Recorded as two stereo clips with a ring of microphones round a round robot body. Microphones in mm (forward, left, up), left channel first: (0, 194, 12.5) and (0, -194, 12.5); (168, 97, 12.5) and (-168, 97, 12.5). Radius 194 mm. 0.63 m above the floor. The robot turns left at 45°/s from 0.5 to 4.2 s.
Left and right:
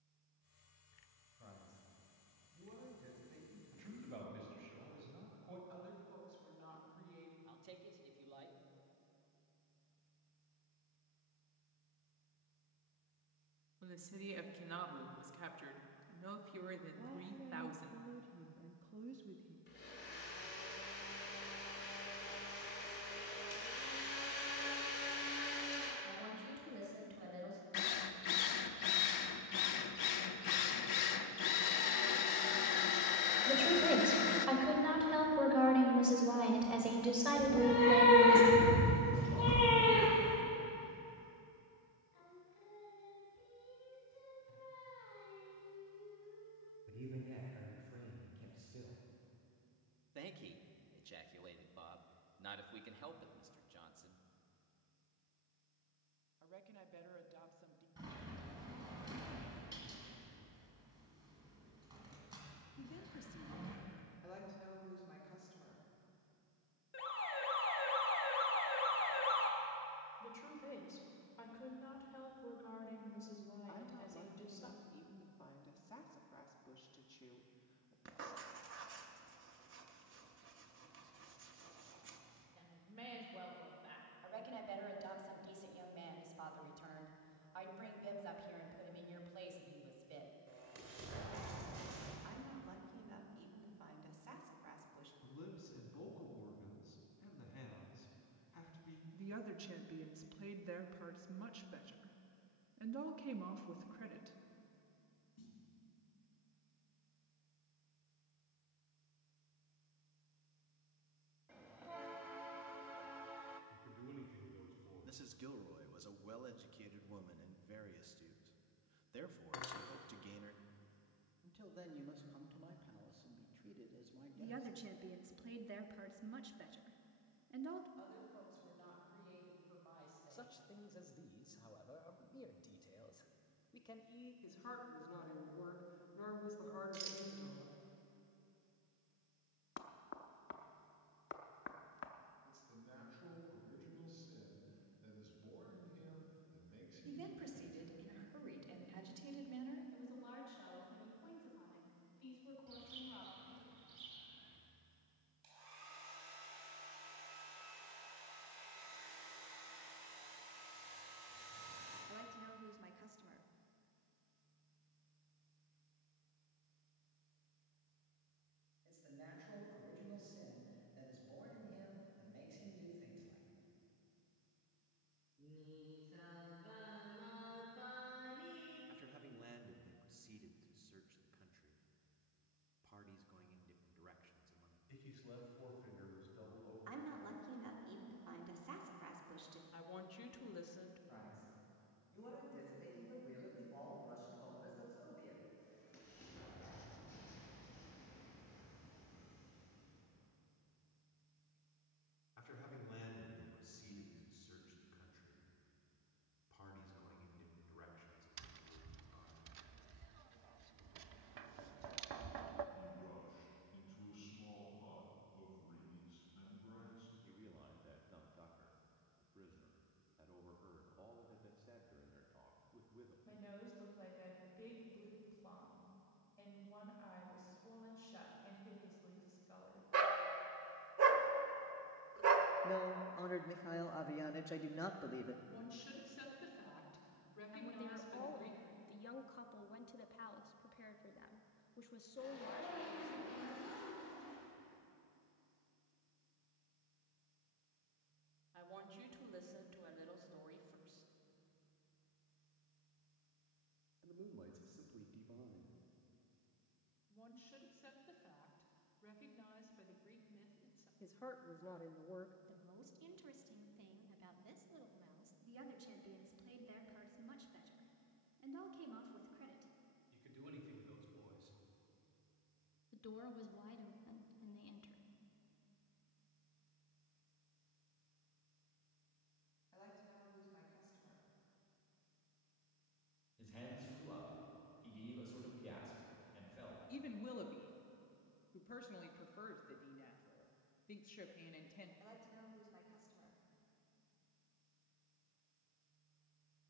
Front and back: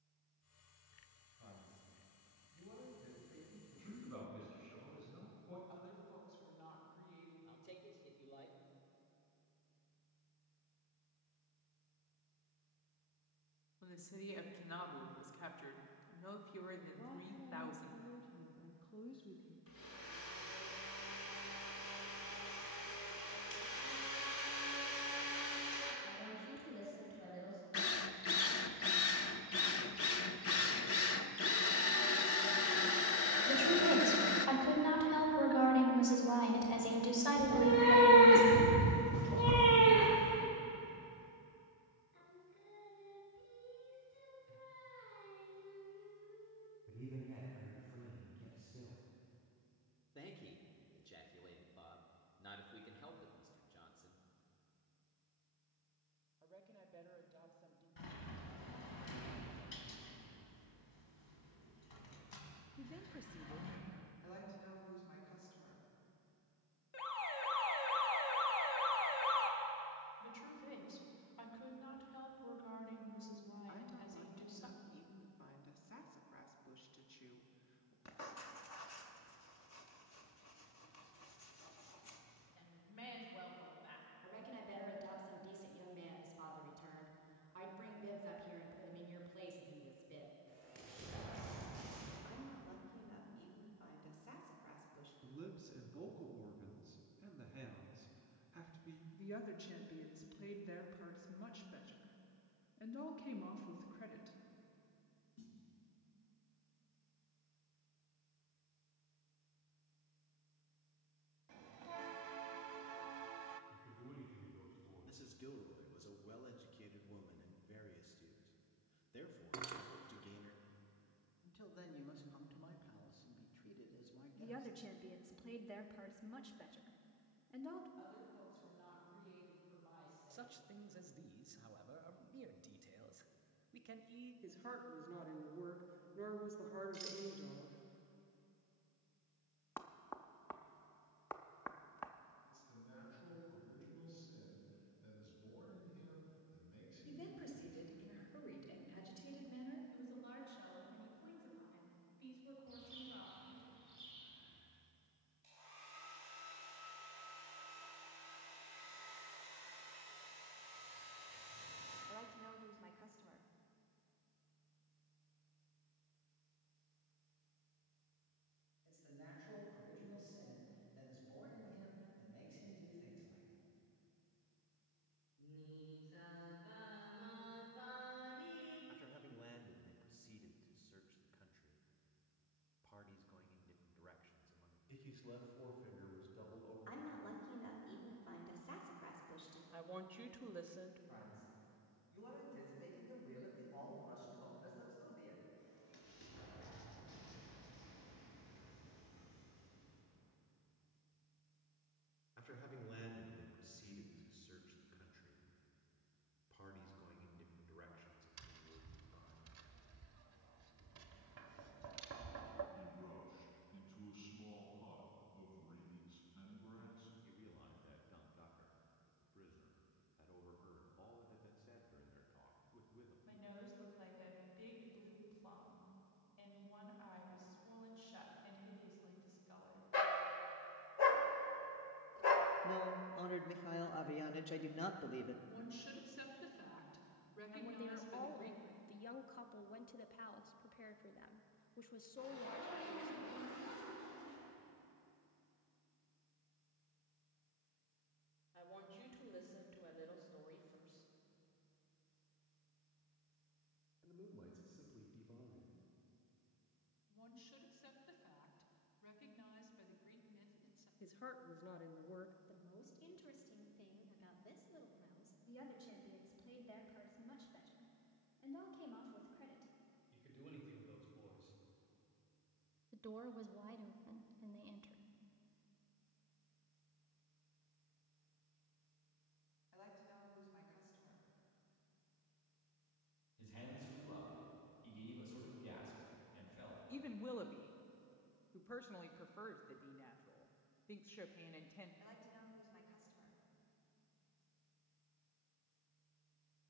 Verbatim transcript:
What I did thinking the truth about mister Shaw is not what other folks were not creating. I'll take it if you like. When the city of Kinabalu was captured, no fewer than While three Hirohito thousand followed him and closed with him. I want you to listen to a little speech. The truth is, I could not help regarding Missus Bryant as a decidedly very. But even yet I refrained and kept still. Thanky, ejaculated Bob. Not if we can help it, Mister Johnson. I reckon I better adopt some deep. He then proceeded. I'd like to know who's my customer. The truth is, I could not help regarding Missus Bryant I'm not as a lucky deci- enough even to find a sassafras bush to chew. And may as well go back. I reckon I better adopt some decent young man, his father returned. I'd bring Bibbs up here and put him in your place if he was fit. I'm not lucky enough even to find a sassafras bush. The lips and vocal organs, and the hands, have to be. The other champions played their parts much better, and all came off with credit. You could do anything with those boys. Missus Gilroy was a well-educated woman and very astute. Therefore, she hoped to gain her. Until then, you must come to my palace and be treated as my guest. The other champions played their parts much better, and all other folks were not created for my sake. Such things as these, however, are mere details. We can eat. His heart was not in work, nor was the heart of any dog. It's the natural, original sin that is born in him and makes him. He then proceeded in a hurried and agitated manner. It was a large show with many points upon it. These were coarse and rough. I'd like to know who's my customer. It's the natural, original sin that is born in him and makes him do things like that. After having landed, they proceeded to search the country, parties going in different directions among. Icky's left forefinger was doubled over. I'm not lucky enough even to find a sassafras bush to. I want you to listen. Franz, you are anticipating the will of the all-Russian Noblesse of Soviet. After having landed, they proceeded to search the country, parties going in different directions among the woods nearby. He rushed into a small hut of reeds and grass. He realized that Dunk Ducker, the prisoner, had overheard all that had been said during their talk with Witham. My nose looked like a big blue plum, and one eye was swollen shut and hideously discolored. No, honored Mikhail Avianich, I do not believe it. One should accept the fact. And when they were all re- over, the young couple went to the palace prepared for them, which was so large that it was. I want you to listen to a little story first. And the moonlights is simply divine. One should accept the fact, recognized by the Greek myth itself. His heart was not in the work. The most interesting thing about this little mouse, the other champions played their parts much better, and all came off with credit. You could do anything with those boys. The door was wide open, and they entered. I'd like to know who's my customer. His hands flew up, he gave a sort of gasp, and fell. Even Willoughby, who personally prefers the D natural, thinks Chopin intended. I'd like to know who's my customer.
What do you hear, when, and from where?
1.4 s a man speaking: 30° left, 3 m; by 3.6 s 70° right, 3 m
3.7 s a man speaking: 70° right, 3.5 m; by 5.6 s 95° right, 3.5 m
5.7 s a woman speaking: 30° right, 3.5 m
7.5 s a man speaking: 65° right, 1.4 m
13.8 s a woman speaking: 40° right, 1.0 m
17.0 s a woman speaking: 50° right, 0.6 m
19.7 s a blender: 25° left, 2.5 m
26.0 s a woman speaking: 100° right, 3.5 m
27.7 s a drill: 50° left, 0.6 m
33.5 s a woman speaking: 5° right, 2.5 m
37.4 s a cat meowing: 30° left, 5.5 m
42.1 s singing: 65° left, 2 m
46.9 s a man speaking: 95° right, 1.5 m
50.1 s a man speaking: 75° right, 0.8 m
56.4 s a woman speaking: 105° right, 0.7 m
58.0 s a sliding door: 10° right, 1.8 m
62.8 s a woman speaking: 100° left, 0.5 m
64.2 s a woman speaking: straight ahead, 2 m
66.9 s an alarm: 30° left, 1.2 m
70.2 s a woman speaking: 10° left, 2 m
73.7 s a woman speaking: 15° left, 1.2 m
78.0 s writing: 35° right, 0.8 m
82.5 s a woman speaking: 15° right, 2.5 m
84.2 s a woman speaking: 110° right, 1.5 m
90.5 s an explosion: 85° right, 3 m
92.2 s a woman speaking: 60° right, 1.8 m
95.2 s a man speaking: 100° left, 1.5 m
99.1 s a woman speaking: 50° right, 0.9 m
105.4 s a snare drum: 50° left, 2.5 m
111.5 s a bell: 175° right, 0.6 m
113.7 s a man speaking: 100° right, 1.4 m
115.0 s a man speaking: 65° right, 0.7 m
119.5 s cutlery clinking: 115° left, 0.9 m
121.4 s a man speaking: 20° right, 1.1 m
124.4 s a woman speaking: 85° right, 0.7 m
128.0 s a woman speaking: 85° right, 3.5 m
130.3 s a man speaking: 160° left, 0.7 m
134.4 s a woman speaking: 100° left, 1.6 m
136.9 s a rattle: 90° right, 1.1 m
139.8 s knocking: 75° left, 0.5 m
142.4 s a man speaking: 50° right, 3.5 m
147.1 s a woman speaking: 55° right, 1.7 m
149.9 s a woman speaking: 60° left, 4 m
152.7 s a bird: 80° right, 2.5 m
155.4 s a hair dryer: 75° right, 5 m
162.1 s a woman speaking: 105° right, 0.6 m
168.8 s a man speaking: 55° right, 4.5 m
175.4 s singing: 20° right, 5 m
178.9 s a man speaking: 75° right, 0.8 m
184.9 s a man speaking: 75° left, 3 m
186.9 s a woman speaking: 55° right, 1.7 m
189.7 s a woman speaking: 100° left, 0.8 m
191.1 s a man speaking: 5° left, 4.5 m
195.6 s an explosion: 5° left, 3.5 m
202.4 s a man speaking: 55° left, 2.5 m
208.4 s tapping: 130° right, 0.5 m
212.8 s a man speaking: 75° left, 4.5 m
217.2 s a man speaking: 25° right, 1.0 m
223.2 s a woman speaking: 10° left, 3 m
229.9 s a dog barking: 35° right, 1.0 m
232.6 s a man speaking: 20° left, 0.6 m
235.4 s a woman speaking: 45° left, 2.5 m
237.5 s a woman speaking: 45° left, 0.6 m
242.2 s a zipper: 35° left, 2.5 m
248.5 s a woman speaking: 65° right, 1.5 m
254.0 s a man speaking: 90° right, 0.9 m
257.1 s a woman speaking: 5° left, 1.3 m
261.0 s a woman speaking: 10° left, 0.6 m
262.5 s a woman speaking: 50° right, 1.1 m
265.4 s a woman speaking: 75° right, 1.3 m
270.1 s a man speaking: 70° right, 2.5 m
272.9 s a woman speaking: 105° left, 0.7 m
279.7 s a woman speaking: 10° left, 4 m
283.4 s a man speaking: straight ahead, 3 m
286.9 s a woman speaking: 75° left, 0.6 m
292.0 s a woman speaking: 10° right, 2 m